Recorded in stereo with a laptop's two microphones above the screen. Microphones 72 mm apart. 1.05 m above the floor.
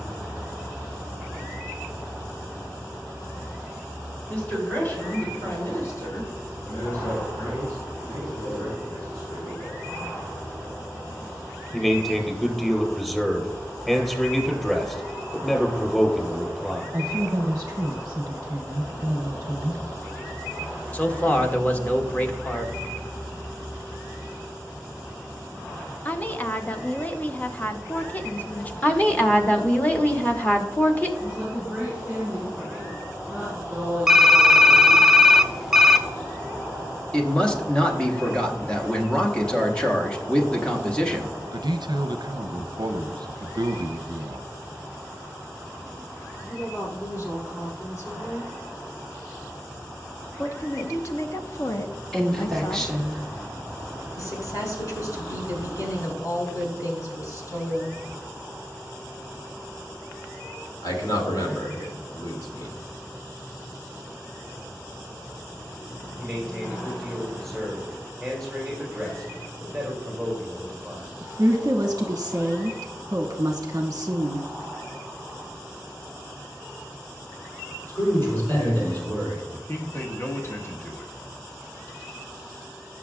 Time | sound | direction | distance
4.3 | a woman speaking | 20° left (ahead or behind) | 3.5 m
6.6 | a man speaking | 35° left (ahead or behind) | 4 m
11.7 | a man speaking | 5° left (ahead or behind) | 3.5 m
16.9 | a woman speaking | 45° right (ahead or behind) | 0.7 m
20.9 | a man speaking | 20° left (ahead or behind) | 1.2 m
26.1 | a woman speaking | 20° left (ahead or behind) | 0.5 m
28.8 | a woman speaking | 25° left (ahead or behind) | 1.4 m
31.2 | a woman speaking | 15° right (ahead or behind) | 4.5 m
34.1 | typing on a keyboard | centre (ahead or behind) | 0.6 m
37.1 | a man speaking | 15° left (ahead or behind) | 1.0 m
41.5 | a man speaking | 70° right (ahead or behind) | 0.6 m
46.4 | a woman speaking | 45° left (ahead or behind) | 3 m
50.4 | a woman speaking | 45° left (ahead or behind) | 0.9 m
52.1 | a woman speaking | 5° left (ahead or behind) | 1.5 m
54.2 | a woman speaking | 50° left (ahead or behind) | 5 m
60.8 | a man speaking | 70° left (ahead or behind) | 2.5 m
66.2 | a man speaking | 5° left (ahead or behind) | 4 m
71.2 | a woman speaking | 40° right (ahead or behind) | 1.0 m
77.9 | a man speaking | 30° left (ahead or behind) | 3.5 m
79.5 | a man speaking | 35° left (ahead or behind) | 1.4 m